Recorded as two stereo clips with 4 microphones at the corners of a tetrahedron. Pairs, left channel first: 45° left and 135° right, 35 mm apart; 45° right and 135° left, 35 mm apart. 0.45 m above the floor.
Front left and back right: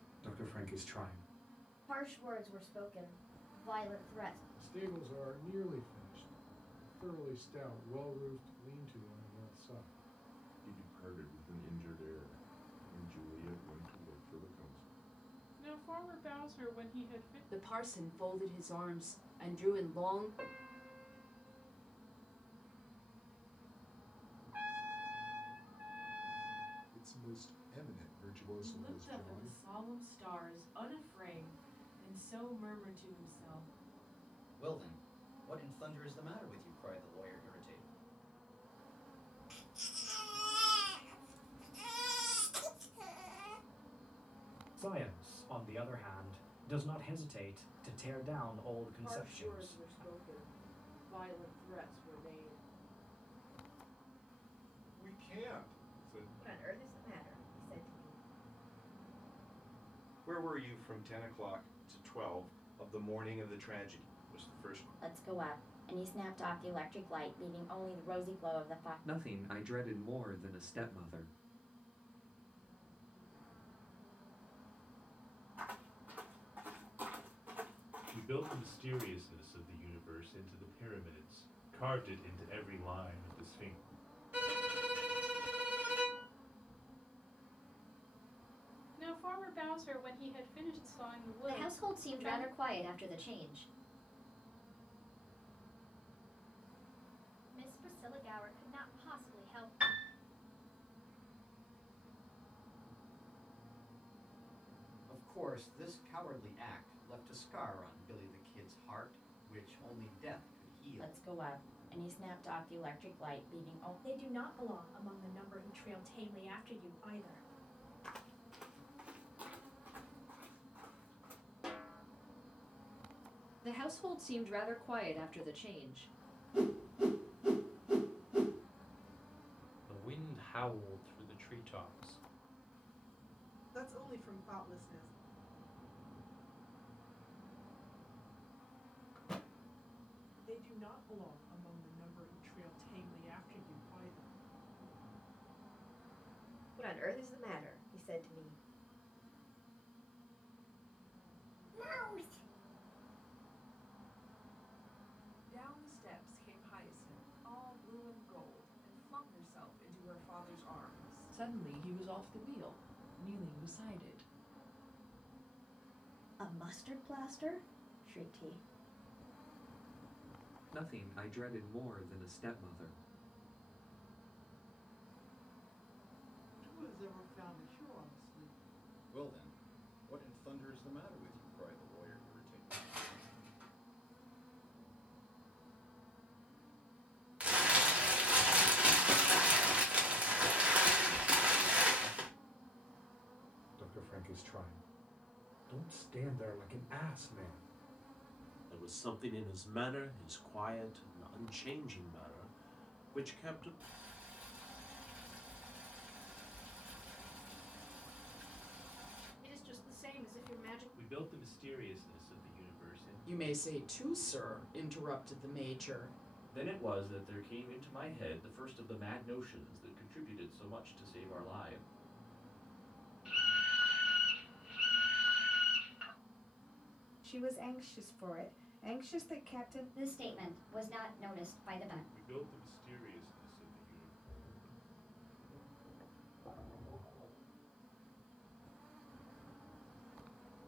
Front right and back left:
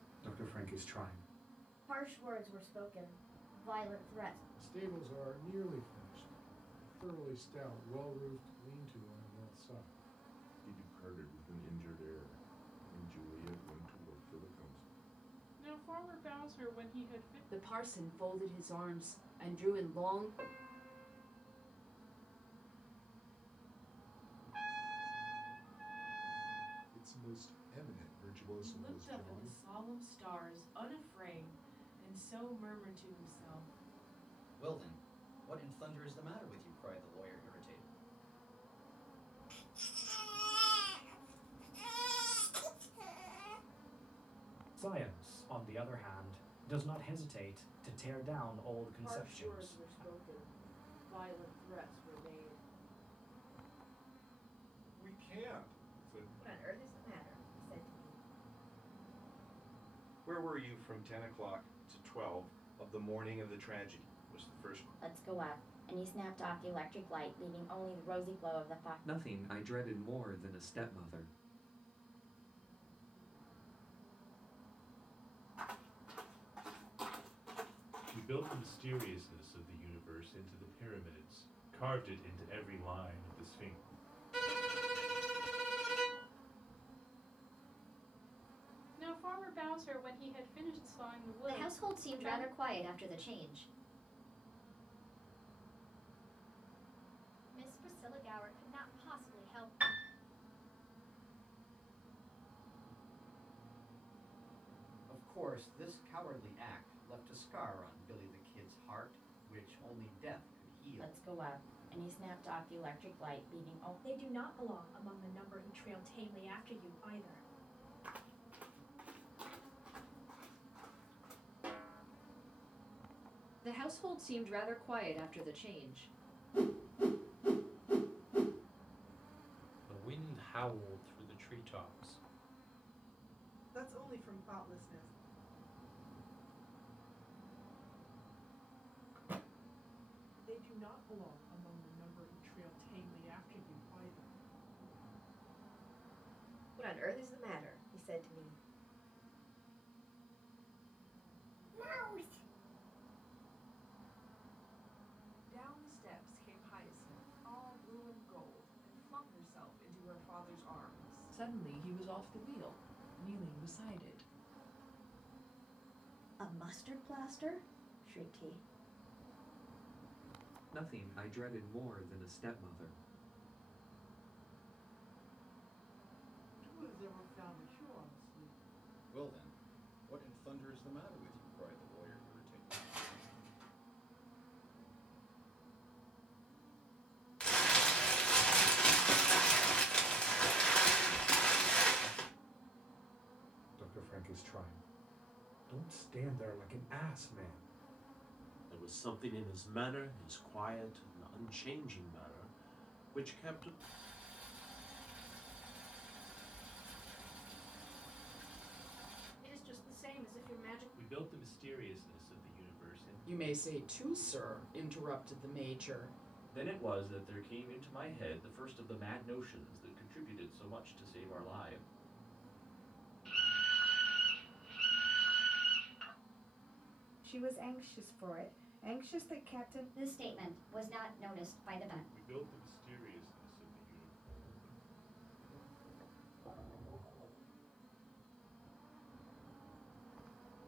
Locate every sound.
0.2 s a man speaking: 145° left, 1.6 m
1.9 s a woman speaking: 130° left, 1.1 m
4.6 s a man speaking: 125° right, 1.7 m
10.7 s a man speaking: 145° right, 0.7 m
15.6 s a woman speaking: straight behind, 0.7 m
17.5 s a woman speaking: 165° left, 1.2 m
20.4 s a piano: 165° left, 0.7 m
24.5 s a trumpet: 140° right, 0.6 m
26.9 s a man speaking: 105° left, 1.0 m
28.6 s a woman speaking: 165° right, 2.5 m
34.6 s a man speaking: straight ahead, 1.2 m
39.5 s a baby crying: 60° right, 0.7 m
44.8 s a man speaking: 120° right, 1.4 m
49.0 s a woman speaking: 160° left, 0.9 m
55.0 s a man speaking: 165° left, 1.8 m
56.4 s a woman speaking: 160° left, 1.6 m
60.3 s a man speaking: 155° left, 1.0 m
65.0 s a woman speaking: 50° right, 1.0 m
69.0 s a man speaking: 110° right, 0.8 m
75.6 s footsteps: 170° right, 1.7 m; by 79.1 s 55° right, 1.0 m
78.1 s a man speaking: 150° right, 1.4 m
84.3 s a violin: 125° right, 1.4 m
89.0 s a woman speaking: 110° left, 1.0 m
91.5 s a woman speaking: 170° right, 1.1 m
97.5 s a woman speaking: 135° right, 1.8 m
99.8 s a piano: straight behind, 2 m
105.1 s a man speaking: 145° left, 1.8 m
111.0 s a woman speaking: 110° left, 1.0 m
114.0 s a woman speaking: 40° right, 1.3 m
118.0 s footsteps: 110° left, 0.6 m; by 121.4 s 150° right, 1.6 m
121.6 s a snare drum: 155° left, 0.7 m
123.6 s a woman speaking: straight behind, 0.7 m
126.5 s a whoosh: 70° right, 1.1 m
129.9 s a man speaking: 50° left, 0.7 m
133.7 s a woman speaking: 135° left, 1.8 m
139.2 s a thud: 125° left, 0.7 m
140.5 s a woman speaking: 120° left, 1.1 m
146.8 s a woman speaking: 75° left, 0.7 m
151.7 s a child speaking: 135° left, 1.4 m
155.5 s a woman speaking: 135° left, 1.3 m
161.3 s a woman speaking: 100° right, 1.1 m
166.4 s a woman speaking: 170° right, 0.7 m
170.7 s a man speaking: 25° right, 0.7 m
176.6 s a woman speaking: 150° left, 2 m
179.1 s a man speaking: 15° right, 1.1 m
182.7 s crushing: 170° right, 2 m
187.4 s crumpling: 95° right, 0.9 m
193.8 s a man speaking: 160° right, 1.5 m
198.7 s a man speaking: 60° right, 0.8 m
203.8 s boiling: straight behind, 2 m
209.4 s a woman speaking: 90° right, 1.5 m
211.0 s a man speaking: 105° right, 1.1 m
213.3 s a woman speaking: 130° left, 0.9 m
216.5 s a man speaking: 40° right, 1.3 m
223.2 s a scream: 110° right, 0.8 m
227.2 s a woman speaking: 145° left, 1.4 m
229.9 s a woman speaking: straight behind, 1.8 m
232.1 s a man speaking: 135° left, 0.9 m
234.3 s a splash: 120° left, 0.8 m